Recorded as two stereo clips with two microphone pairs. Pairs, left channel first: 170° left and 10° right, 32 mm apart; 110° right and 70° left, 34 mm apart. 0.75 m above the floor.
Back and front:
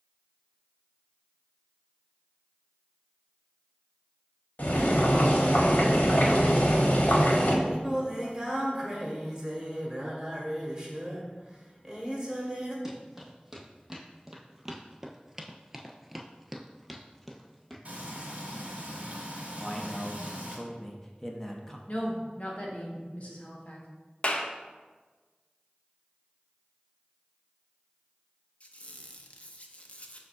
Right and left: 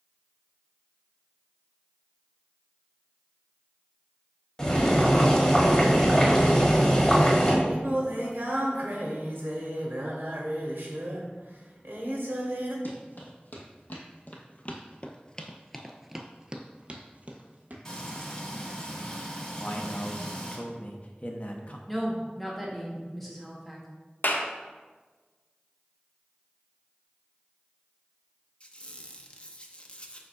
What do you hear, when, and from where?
4.6 s boiling: 175° left, 1.3 m
7.7 s singing: 70° left, 1.4 m
12.8 s running footsteps: 85° right, 1.9 m; by 17.8 s 95° left, 1.2 m
17.9 s frying: 45° right, 1.7 m
19.6 s a man speaking: 115° right, 0.8 m
21.9 s a woman speaking: 165° left, 1.4 m
24.2 s a clap: 135° right, 0.6 m
28.6 s a squeak: 160° right, 0.7 m